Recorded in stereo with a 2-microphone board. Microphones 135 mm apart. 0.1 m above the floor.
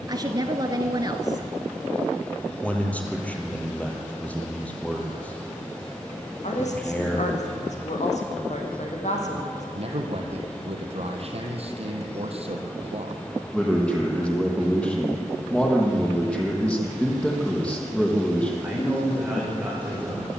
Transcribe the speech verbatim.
I should never love anyone else. One inscription that he left was in these words. Artists and artisans were also required to wear the vassalines, never welded with a drawn skin or silver cloth. Literature is revelation. Modern literature is indecorous revelation. I know that I've got to go.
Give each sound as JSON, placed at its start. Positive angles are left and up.
{"t": 0.1, "sound": "a woman speaking", "side_deg": -30, "distance_m": 1.4}
{"t": 2.6, "sound": "a man speaking", "side_deg": 10, "distance_m": 3.5}
{"t": 6.4, "sound": "a woman speaking", "side_deg": 60, "distance_m": 4.0}
{"t": 9.8, "sound": "a man speaking", "side_deg": -50, "distance_m": 3.0}
{"t": 13.5, "sound": "a man speaking", "side_deg": 10, "distance_m": 4.0}
{"t": 18.6, "sound": "a man speaking", "side_deg": -10, "distance_m": 9.0}